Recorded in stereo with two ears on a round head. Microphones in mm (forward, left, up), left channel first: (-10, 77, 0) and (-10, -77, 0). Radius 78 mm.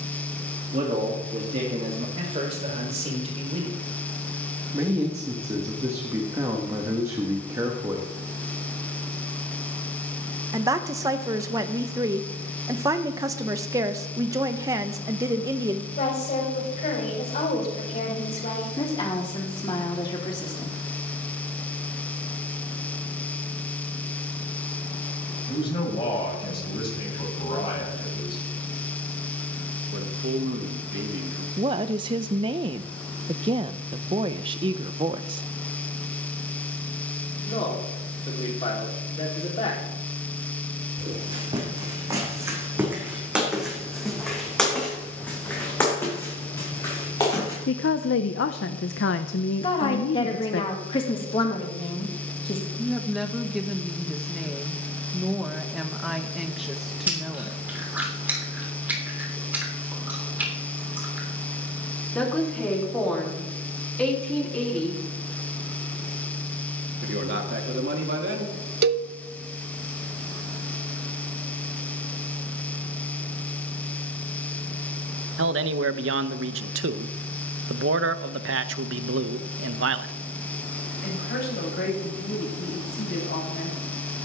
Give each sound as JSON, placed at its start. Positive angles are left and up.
{"t": 0.7, "sound": "a man speaking", "side_deg": -40, "distance_m": 2.5}
{"t": 2.1, "sound": "a man speaking", "side_deg": -35, "distance_m": 3.5}
{"t": 4.7, "sound": "a man speaking", "side_deg": -20, "distance_m": 1.4}
{"t": 10.5, "sound": "a woman speaking", "side_deg": -20, "distance_m": 0.9}
{"t": 16.0, "sound": "a woman speaking", "side_deg": 45, "distance_m": 5.0}
{"t": 18.8, "sound": "a woman speaking", "side_deg": 25, "distance_m": 3.5}
{"t": 25.5, "sound": "a man speaking", "side_deg": 30, "distance_m": 8.0}
{"t": 29.9, "sound": "a man speaking", "side_deg": -75, "distance_m": 1.7}
{"t": 31.6, "sound": "a woman speaking", "side_deg": -30, "distance_m": 0.5}
{"t": 37.4, "sound": "a man speaking", "side_deg": 35, "distance_m": 3.5}
{"t": 41.0, "sound": "footsteps", "side_deg": -35, "distance_m": 3.0}
{"t": 47.7, "sound": "a woman speaking", "side_deg": 85, "distance_m": 0.6}
{"t": 49.6, "sound": "a woman speaking", "side_deg": 30, "distance_m": 2.0}
{"t": 52.8, "sound": "a woman speaking", "side_deg": 0, "distance_m": 1.3}
{"t": 57.1, "sound": "chewing", "side_deg": -10, "distance_m": 3.0}
{"t": 62.1, "sound": "a woman speaking", "side_deg": 5, "distance_m": 3.0}
{"t": 67.0, "sound": "a man speaking", "side_deg": -70, "distance_m": 2.5}
{"t": 68.8, "sound": "a cowbell", "side_deg": -65, "distance_m": 0.7}
{"t": 75.4, "sound": "a man speaking", "side_deg": -85, "distance_m": 0.8}
{"t": 81.0, "sound": "a woman speaking", "side_deg": 60, "distance_m": 8.0}